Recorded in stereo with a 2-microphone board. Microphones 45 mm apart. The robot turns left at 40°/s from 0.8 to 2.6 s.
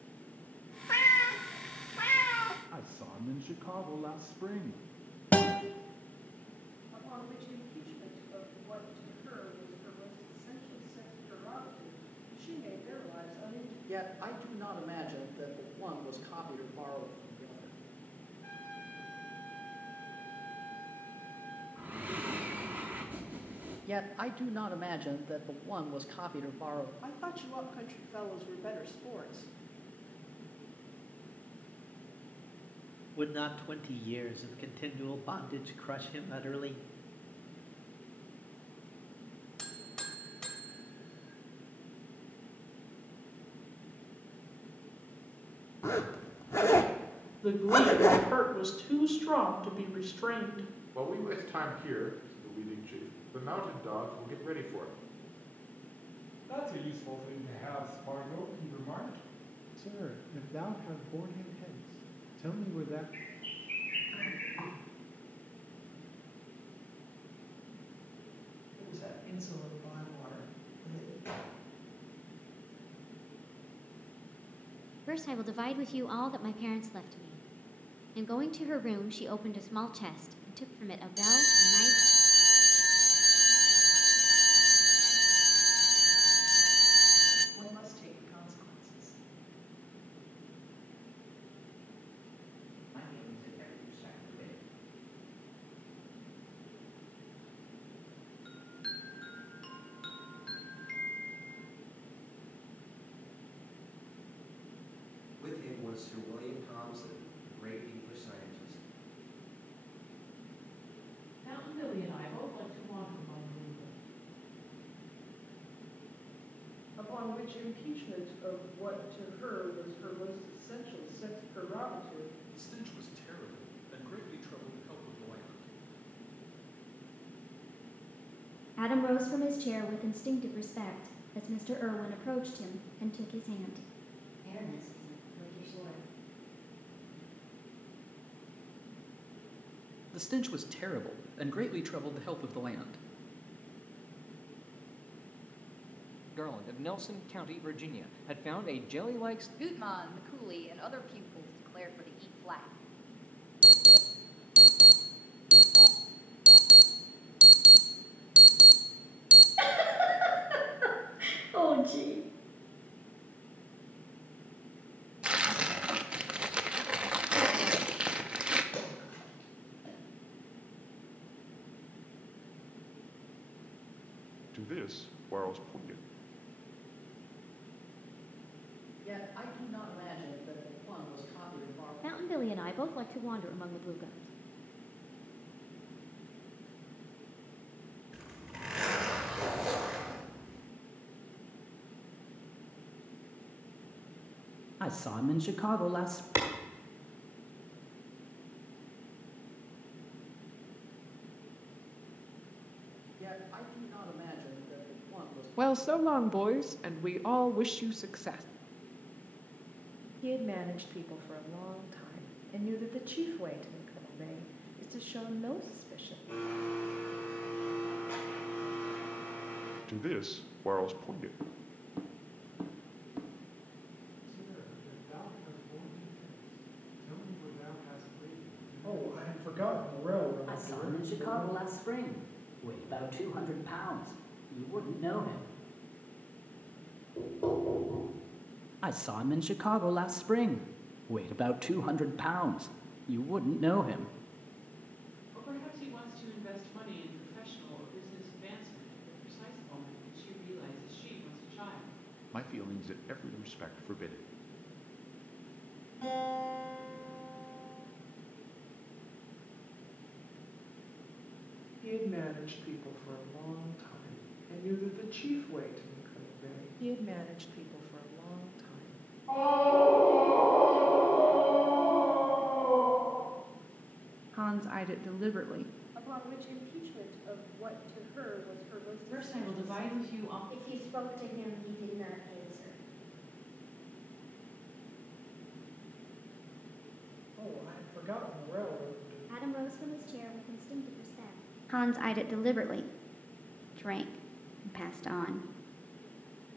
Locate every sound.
0.9 s a cat meowing: 95° left, 0.5 m; by 2.6 s 25° left, 0.5 m
2.7 s a man speaking: 35° right (ahead or behind), 0.6 m
5.3 s a guitar: 40° left (ahead or behind), 0.8 m
6.9 s a woman speaking: 15° right (ahead or behind), 4.5 m
13.9 s a man speaking: 70° right (ahead or behind), 1.3 m
18.4 s a trumpet: 85° left, 3 m
21.8 s breathing: 45° right (ahead or behind), 1.3 m
23.9 s a man speaking: 30° right (ahead or behind), 0.7 m
27.0 s a woman speaking: 20° left (ahead or behind), 1.4 m
33.2 s a man speaking: 40° left (ahead or behind), 0.7 m
39.6 s a buzzer: 20° left (ahead or behind), 1.1 m
45.8 s a zipper: 75° left (ahead or behind), 0.7 m
47.4 s a woman speaking: 10° left (ahead or behind), 2 m
51.0 s a man speaking: 45° right (ahead or behind), 1.8 m
56.5 s a man speaking: 70° left (ahead or behind), 4 m
59.8 s a man speaking: 10° left (ahead or behind), 0.8 m
63.1 s a bird: 45° left (ahead or behind), 2 m
68.8 s a woman speaking: 70° left (ahead or behind), 5 m
71.2 s a gunshot: 55° left (ahead or behind), 3.5 m
75.1 s a woman speaking: 10° left (ahead or behind), 0.5 m
81.2 s a bell: 5° left (ahead or behind), 0.6 m
87.6 s a woman speaking: 10° right (ahead or behind), 5 m
92.9 s a man speaking: 75° left (ahead or behind), 4.5 m
98.5 s a chime: 15° left (ahead or behind), 1.4 m
105.4 s a man speaking: 15° left (ahead or behind), 3 m
111.4 s a woman speaking: 75° left (ahead or behind), 6 m
117.0 s a woman speaking: 45° left (ahead or behind), 3 m
122.5 s a man speaking: 25° left (ahead or behind), 3 m
128.8 s a woman speaking: 35° left (ahead or behind), 0.8 m
134.4 s a woman speaking: 30° left (ahead or behind), 5.5 m
140.1 s a man speaking: 15° right (ahead or behind), 0.8 m
146.4 s a man speaking: 25° left (ahead or behind), 0.6 m
149.6 s a woman speaking: 5° left (ahead or behind), 0.9 m
153.6 s an alarm: 30° right (ahead or behind), 0.5 m
159.6 s a giggle: 40° right (ahead or behind), 1.8 m
165.2 s tearing paper: 25° right (ahead or behind), 0.6 m
168.7 s a splash: 35° left (ahead or behind), 5 m
174.5 s a man speaking: 10° right (ahead or behind), 0.5 m
179.0 s a man speaking: 40° left (ahead or behind), 3 m
182.0 s a woman speaking: 45° left (ahead or behind), 0.6 m
188.1 s a zipper: 15° right (ahead or behind), 4.5 m
194.8 s a man speaking: 10° left (ahead or behind), 0.7 m
196.3 s a clap: 70° right (ahead or behind), 1.4 m
203.2 s a man speaking: 65° right (ahead or behind), 1.7 m
205.6 s a woman speaking: 10° right (ahead or behind), 0.5 m
210.2 s a woman speaking: 40° right (ahead or behind), 1.0 m
216.3 s a blender: 45° left (ahead or behind), 6 m
219.9 s a man speaking: 10° right (ahead or behind), 0.5 m
221.4 s footsteps: 30° right (ahead or behind), 1.5 m
224.3 s a man speaking: 65° left (ahead or behind), 5.5 m
228.8 s a man speaking: 40° right (ahead or behind), 3 m
230.5 s a man speaking: 55° left (ahead or behind), 2.0 m
237.2 s knocking: 45° left (ahead or behind), 1.9 m
238.8 s a man speaking: 20° right (ahead or behind), 0.6 m
245.3 s a woman speaking: 30° left (ahead or behind), 2 m
252.3 s a man speaking: 20° left (ahead or behind), 0.5 m
256.0 s a guitar: 35° left (ahead or behind), 4.5 m
261.8 s a woman speaking: 35° left (ahead or behind), 1.9 m
266.8 s a woman speaking: 10° right (ahead or behind), 0.9 m
269.3 s a scream: 50° left (ahead or behind), 2 m
274.3 s a woman speaking: 20° right (ahead or behind), 0.6 m
275.9 s a woman speaking: 50° right (ahead or behind), 1.4 m
279.1 s a woman speaking: 15° right (ahead or behind), 3.5 m
280.5 s a woman speaking: 55° right (ahead or behind), 4 m
287.4 s a man speaking: 55° right (ahead or behind), 2.5 m
289.3 s a woman speaking: 35° right (ahead or behind), 0.8 m
291.7 s a woman speaking: 20° left (ahead or behind), 0.7 m